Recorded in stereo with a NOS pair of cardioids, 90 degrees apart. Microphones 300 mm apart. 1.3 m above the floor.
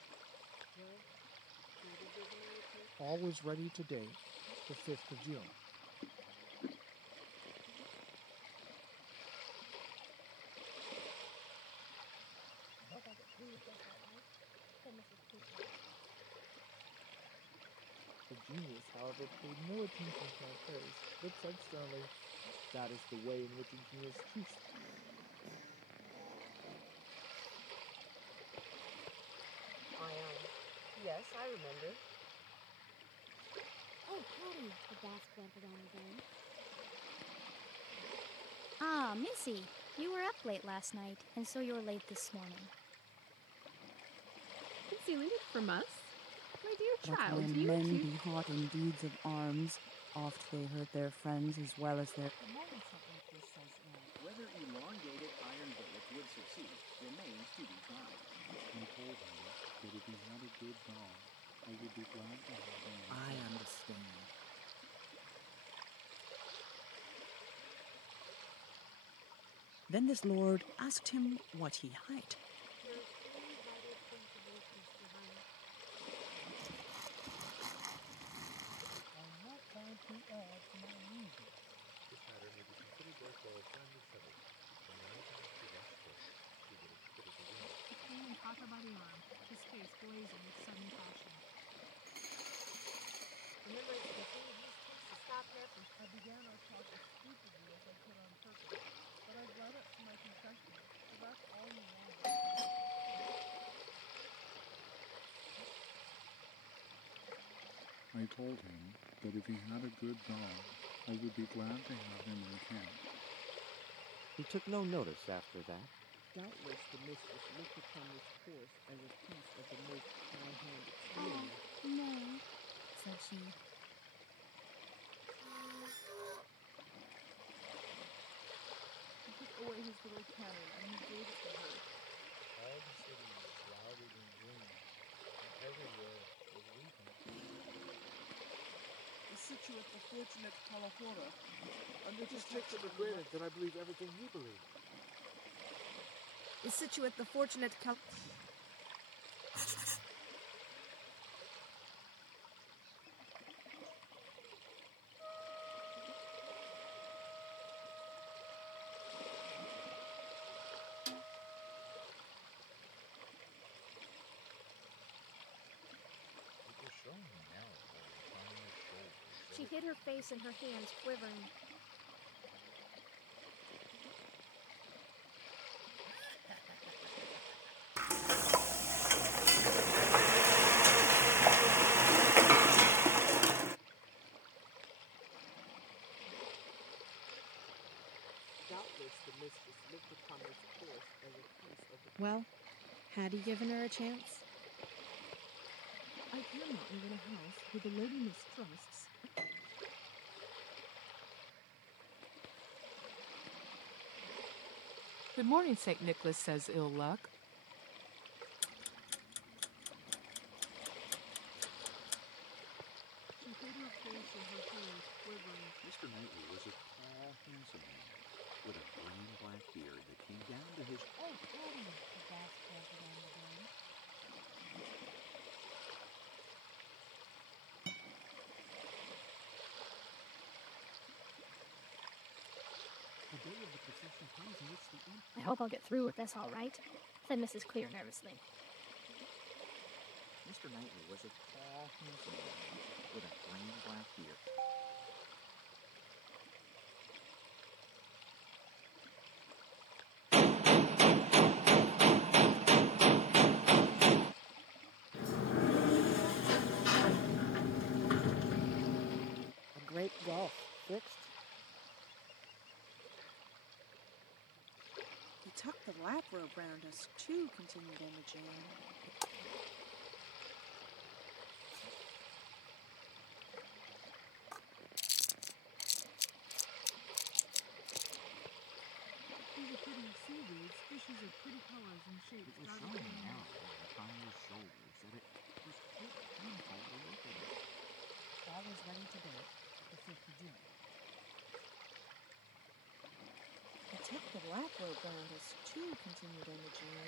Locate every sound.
0.8 s a woman speaking: 30° left; by 2.9 s 50° left
3.0 s a man speaking: 15° right
6.0 s dishes clattering: 35° left
12.8 s a woman speaking: 20° left
18.3 s a man speaking: 25° right
24.7 s a drawer: 25° right
30.0 s a man speaking: 10° right
34.1 s a woman speaking: 15° right
38.8 s a woman speaking: straight ahead
44.9 s a woman speaking: 50° right
47.0 s a woman speaking: 10° right
52.4 s a woman speaking: 20° right
54.2 s a man speaking: 5° right
58.7 s a man speaking: 5° right
63.1 s a man speaking: 50° right
69.9 s a woman speaking: 45° left
72.8 s a woman speaking: 40° left
76.6 s crumpling: 10° right
79.1 s a man speaking: 10° left
82.1 s a man speaking: 45° right
87.9 s a woman speaking: 50° left
92.1 s hammering: 30° right
93.7 s a woman speaking: 65° left
96.0 s a woman speaking: 40° right
102.2 s a doorbell: 25° left
108.1 s a man speaking: 40° left
114.4 s a man speaking: 20° right
116.3 s a woman speaking: 15° right
121.1 s a woman speaking: 55° left
125.4 s a squeak: 15° right
129.3 s a woman speaking: 5° right
132.6 s a man speaking: 30° left
137.2 s a rattle: 25° left
139.3 s a woman speaking: 30° left
142.2 s a man speaking: straight ahead
146.6 s a woman speaking: 40° right
148.1 s breathing: 55° right
149.6 s writing: 10° right
153.9 s a cowbell: 65° left
155.2 s a trumpet: straight ahead
161.1 s a snare drum: 25° right
166.7 s a man speaking: 30° left
169.5 s a woman speaking: 55° left
176.1 s laughter: 40° right
178.0 s frying: 10° right
188.7 s a woman speaking: 15° left
192.2 s a woman speaking: 30° right
196.3 s a woman speaking: 55° left
199.4 s a piano: 20° right
205.4 s a woman speaking: 70° right
208.6 s ticking: 45° left
213.4 s a woman speaking: 15° left
215.8 s a man speaking: 60° left
221.2 s a woman speaking: 20° right
227.9 s a guitar: 40° right
233.3 s a man speaking: 10° right
235.4 s a woman speaking: straight ahead
240.4 s a man speaking: 10° right
244.5 s a ringtone: 50° right
250.3 s a gunshot: 25° right
255.1 s a sliding door: 45° left
259.8 s a man speaking: 10° right
265.4 s a woman speaking: 60° right
269.2 s a splash: straight ahead
275.0 s chewing: 35° left
279.6 s a woman speaking: 45° left
282.4 s a man speaking: 10° left
288.5 s a man speaking: 10° left
293.9 s a woman speaking: 20° right